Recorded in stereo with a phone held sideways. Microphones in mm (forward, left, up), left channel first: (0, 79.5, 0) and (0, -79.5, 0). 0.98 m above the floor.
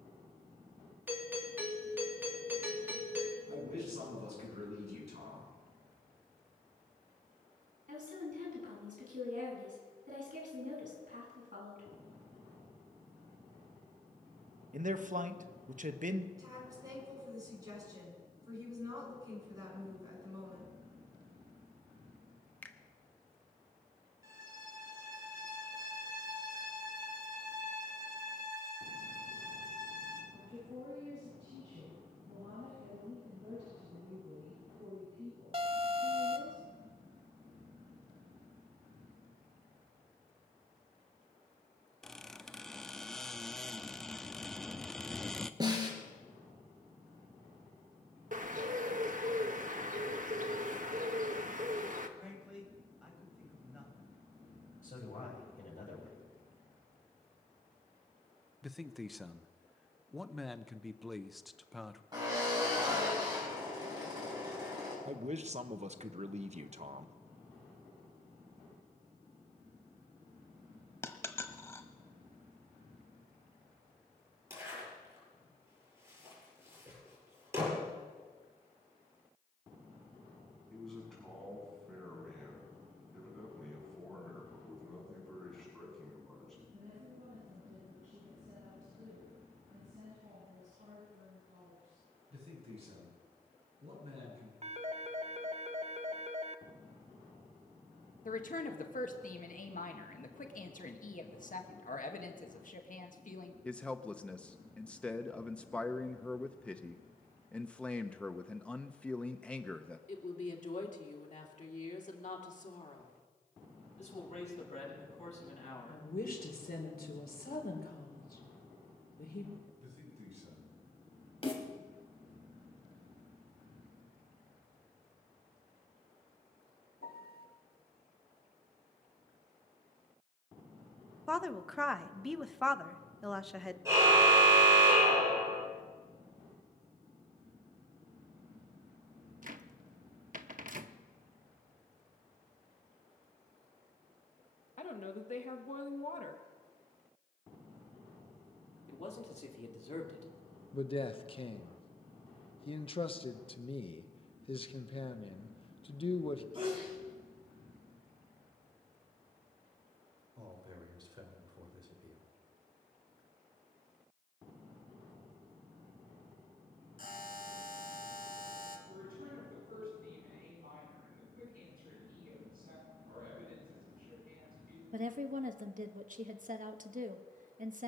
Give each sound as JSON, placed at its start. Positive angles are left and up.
{"t": 1.1, "sound": "a doorbell", "side_deg": -15, "distance_m": 3.0}
{"t": 3.5, "sound": "a man speaking", "side_deg": -45, "distance_m": 9.5}
{"t": 7.9, "sound": "a woman speaking", "side_deg": -60, "distance_m": 8.5}
{"t": 14.7, "sound": "a man speaking", "side_deg": -55, "distance_m": 0.9}
{"t": 16.4, "sound": "a woman speaking", "side_deg": -25, "distance_m": 8.5}
{"t": 22.6, "sound": "a finger snap", "side_deg": 10, "distance_m": 1.0}
{"t": 24.2, "sound": "a violin", "side_deg": -20, "distance_m": 3.0}
{"t": 30.3, "sound": "a woman speaking", "side_deg": -35, "distance_m": 9.0}
{"t": 35.5, "sound": "an alarm", "side_deg": -40, "distance_m": 1.4}
{"t": 42.0, "sound": "a squeak", "side_deg": 5, "distance_m": 0.7}
{"t": 45.6, "sound": "a snare drum", "side_deg": -25, "distance_m": 3.0}
{"t": 48.3, "sound": "a bird", "side_deg": -60, "distance_m": 1.1}
{"t": 52.2, "sound": "a man speaking", "side_deg": -5, "distance_m": 5.5}
{"t": 54.8, "sound": "a man speaking", "side_deg": 55, "distance_m": 6.5}
{"t": 58.6, "sound": "a man speaking", "side_deg": 0, "distance_m": 0.6}
{"t": 62.1, "sound": "a drill", "side_deg": -25, "distance_m": 7.5}
{"t": 65.0, "sound": "a man speaking", "side_deg": -45, "distance_m": 0.8}
{"t": 71.0, "sound": "a dropped coin", "side_deg": 15, "distance_m": 1.2}
{"t": 74.5, "sound": "a zipper", "side_deg": -20, "distance_m": 7.5}
{"t": 80.7, "sound": "a man speaking", "side_deg": -5, "distance_m": 6.0}
{"t": 86.7, "sound": "a woman speaking", "side_deg": -50, "distance_m": 7.5}
{"t": 92.3, "sound": "a man speaking", "side_deg": -40, "distance_m": 9.5}
{"t": 94.6, "sound": "a phone ringing", "side_deg": -45, "distance_m": 0.9}
{"t": 98.2, "sound": "a woman speaking", "side_deg": 60, "distance_m": 1.4}
{"t": 103.7, "sound": "a man speaking", "side_deg": 5, "distance_m": 0.6}
{"t": 110.1, "sound": "a woman speaking", "side_deg": 55, "distance_m": 2.5}
{"t": 114.0, "sound": "a man speaking", "side_deg": 45, "distance_m": 6.5}
{"t": 115.9, "sound": "a woman speaking", "side_deg": 80, "distance_m": 3.5}
{"t": 119.8, "sound": "a man speaking", "side_deg": -45, "distance_m": 7.0}
{"t": 121.4, "sound": "a snare drum", "side_deg": 40, "distance_m": 2.5}
{"t": 127.0, "sound": "a piano", "side_deg": 85, "distance_m": 1.4}
{"t": 131.3, "sound": "a woman speaking", "side_deg": 0, "distance_m": 0.7}
{"t": 133.8, "sound": "a car horn", "side_deg": -20, "distance_m": 8.0}
{"t": 139.4, "sound": "a cupboard door", "side_deg": -60, "distance_m": 0.7}
{"t": 144.8, "sound": "a woman speaking", "side_deg": 50, "distance_m": 1.4}
{"t": 148.9, "sound": "a man speaking", "side_deg": 45, "distance_m": 2.0}
{"t": 150.7, "sound": "a man speaking", "side_deg": 35, "distance_m": 0.8}
{"t": 156.5, "sound": "a sneeze", "side_deg": -35, "distance_m": 7.5}
{"t": 160.4, "sound": "a man speaking", "side_deg": -30, "distance_m": 3.0}
{"t": 167.0, "sound": "a buzzer", "side_deg": 70, "distance_m": 2.5}
{"t": 168.9, "sound": "a woman speaking", "side_deg": -65, "distance_m": 7.5}
{"t": 174.9, "sound": "a woman speaking", "side_deg": -60, "distance_m": 1.0}